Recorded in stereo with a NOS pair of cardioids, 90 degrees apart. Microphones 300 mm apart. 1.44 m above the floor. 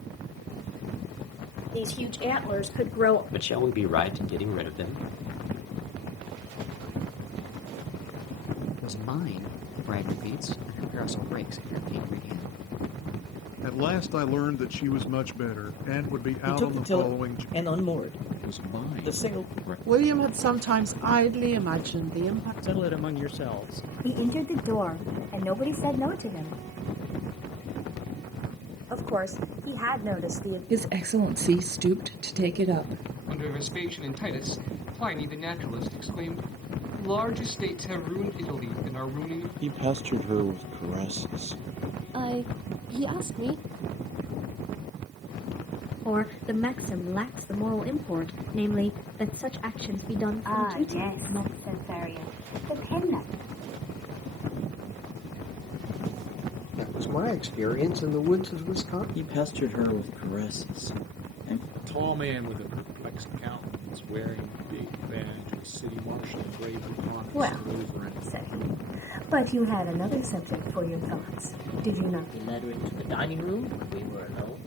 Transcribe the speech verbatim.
These huge antlers could grow... But shall we be right in getting rid of them? It was mine, Bragg repeats, and her parasol breaks at her angry hand. At last I learned that she was much better, and would be out on the following... and unmoored. It was mine. The single... William had sometimes idly imagined the impact... Settle it among yourselves. He entered the door, and nobody said no to him. Of course, he had noticed the... His Excellency stooped to take it up. Under Vespasian and Titus, Pliny the naturalist exclaimed, "Large estates have ruined Italy and are ruining..." He pestered her with caresses. I... he asked me. Or the maxim lacks the moral import, namely, that such actions be done from ah, duty. Ah, yes, not Censarian. The penknife. That was my experience in the woods of Wisconsin. He pestered her with caresses. And a tall man with a perplexed countenance, wearing a big badge of city marshal engraved upon his well, over it. Said he. But you had another subject for your thoughts, did you not? He led her into the dining room when we were alone.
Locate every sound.
1.7 s a woman speaking: 10° left, 2 m; by 3.2 s 40° left, 1.2 m
3.3 s a man speaking: 65° left, 1.5 m
8.8 s a man speaking: 60° left, 0.8 m
13.6 s a man speaking: 60° left, 0.6 m
16.5 s a man speaking: 20° left, 1.5 m
18.4 s a man speaking: 40° left, 1.1 m
19.9 s a woman speaking: 55° right, 1.0 m
22.6 s a man speaking: 45° left, 0.5 m
24.0 s a woman speaking: 10° left, 1.8 m
28.9 s a woman speaking: 10° right, 1.2 m
30.7 s a woman speaking: 35° right, 1.1 m
33.3 s a man speaking: 5° left, 2.5 m
39.6 s a man speaking: 20° right, 0.7 m
42.1 s a woman speaking: 15° right, 0.8 m
46.0 s a woman speaking: 5° left, 1.3 m
50.5 s a woman speaking: straight ahead, 2.5 m
56.8 s a man speaking: 20° left, 1.9 m
59.1 s a man speaking: 45° left, 1.3 m
61.8 s a man speaking: 40° right, 1.0 m
67.3 s a woman speaking: straight ahead, 2 m
72.3 s a man speaking: 15° left, 1.4 m